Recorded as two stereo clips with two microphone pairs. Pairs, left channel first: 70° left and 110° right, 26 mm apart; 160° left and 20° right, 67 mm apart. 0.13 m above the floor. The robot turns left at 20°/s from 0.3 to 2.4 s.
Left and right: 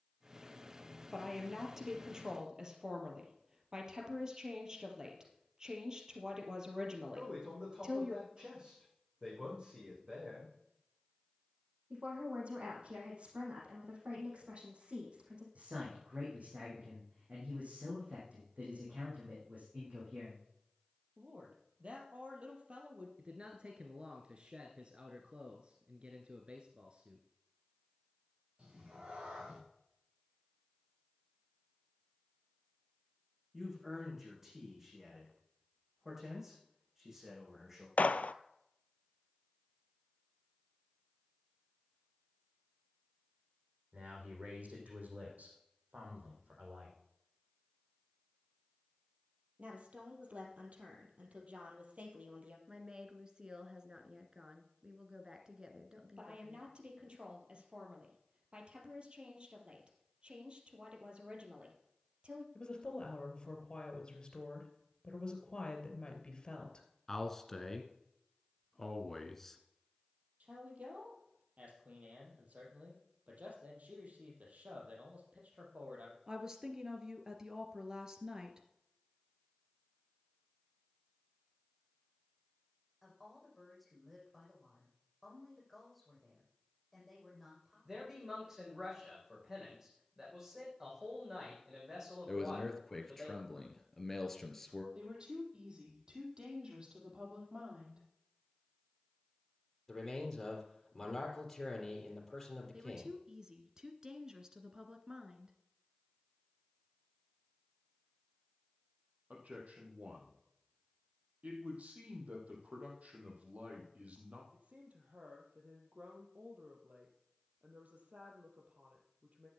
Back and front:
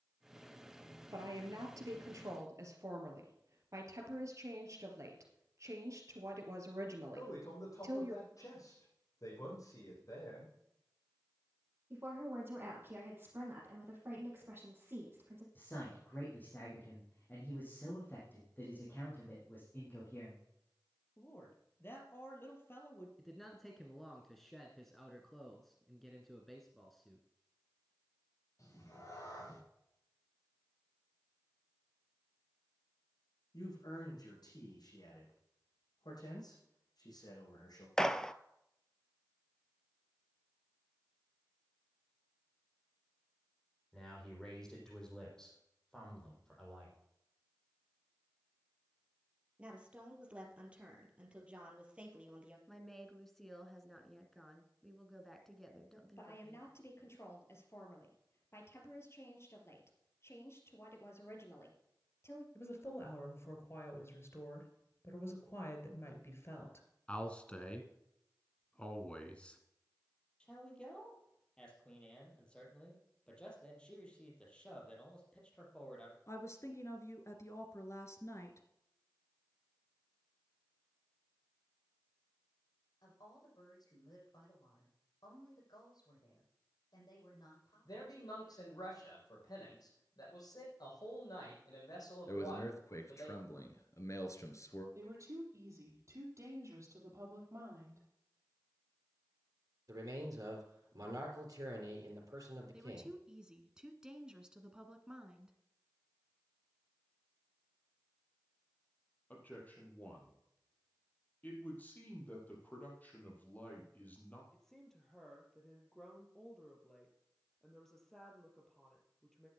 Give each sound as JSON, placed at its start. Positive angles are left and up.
{"t": 1.1, "sound": "a woman speaking", "azimuth_deg": -25, "distance_m": 3.0}
{"t": 7.2, "sound": "a man speaking", "azimuth_deg": -165, "distance_m": 7.0}
{"t": 11.9, "sound": "a woman speaking", "azimuth_deg": -75, "distance_m": 4.5}
{"t": 15.6, "sound": "a man speaking", "azimuth_deg": -135, "distance_m": 5.0}
{"t": 21.2, "sound": "a man speaking", "azimuth_deg": -145, "distance_m": 3.0}
{"t": 23.2, "sound": "a man speaking", "azimuth_deg": -110, "distance_m": 1.4}
{"t": 28.6, "sound": "a cat meowing", "azimuth_deg": -155, "distance_m": 7.0}
{"t": 33.5, "sound": "a man speaking", "azimuth_deg": 175, "distance_m": 6.5}
{"t": 38.0, "sound": "a gunshot", "azimuth_deg": 80, "distance_m": 0.5}
{"t": 43.9, "sound": "a man speaking", "azimuth_deg": -115, "distance_m": 6.0}
{"t": 49.6, "sound": "a woman speaking", "azimuth_deg": -90, "distance_m": 3.5}
{"t": 52.7, "sound": "a woman speaking", "azimuth_deg": -115, "distance_m": 1.7}
{"t": 56.2, "sound": "a woman speaking", "azimuth_deg": -155, "distance_m": 3.0}
{"t": 62.5, "sound": "a woman speaking", "azimuth_deg": 120, "distance_m": 3.0}
{"t": 67.1, "sound": "a man speaking", "azimuth_deg": 120, "distance_m": 1.5}
{"t": 70.4, "sound": "a man speaking", "azimuth_deg": -125, "distance_m": 4.0}
{"t": 76.3, "sound": "a woman speaking", "azimuth_deg": -170, "distance_m": 1.9}
{"t": 83.0, "sound": "a woman speaking", "azimuth_deg": 160, "distance_m": 7.0}
{"t": 87.8, "sound": "a man speaking", "azimuth_deg": 180, "distance_m": 7.5}
{"t": 92.3, "sound": "a man speaking", "azimuth_deg": 145, "distance_m": 2.0}
{"t": 95.0, "sound": "a woman speaking", "azimuth_deg": -60, "distance_m": 4.0}
{"t": 99.9, "sound": "a man speaking", "azimuth_deg": -15, "distance_m": 3.5}
{"t": 102.7, "sound": "a woman speaking", "azimuth_deg": -85, "distance_m": 1.4}
{"t": 109.3, "sound": "a man speaking", "azimuth_deg": -135, "distance_m": 4.0}
{"t": 114.5, "sound": "a woman speaking", "azimuth_deg": -115, "distance_m": 3.0}